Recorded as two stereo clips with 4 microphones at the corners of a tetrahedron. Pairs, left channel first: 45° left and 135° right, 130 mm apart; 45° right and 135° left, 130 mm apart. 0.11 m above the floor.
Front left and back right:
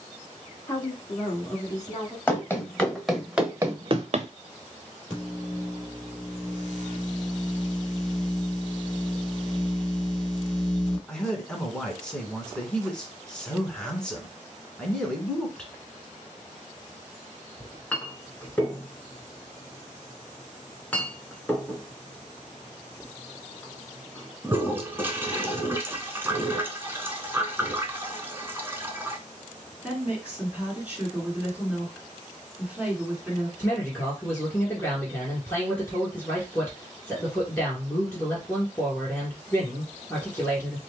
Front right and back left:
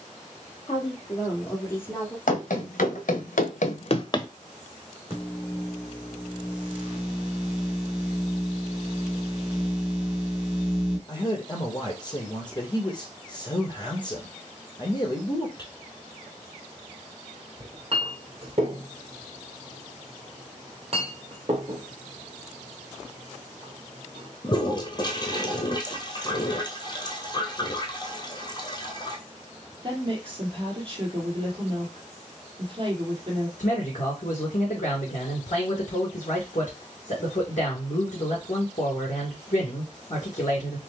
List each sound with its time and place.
0.7 s a woman speaking: 15° right, 2.0 m; by 2.2 s 30° left, 1.5 m
2.3 s running footsteps: 30° right, 1.6 m; by 4.3 s 110° right, 0.7 m
5.1 s a microwave: 10° right, 2.5 m
11.1 s a man speaking: 35° right, 1.2 m
17.6 s a clink: 120° left, 1.2 m
24.4 s a toilet flushing: 70° right, 0.9 m
29.8 s a woman speaking: 150° left, 1.7 m
33.6 s a man speaking: 25° right, 3 m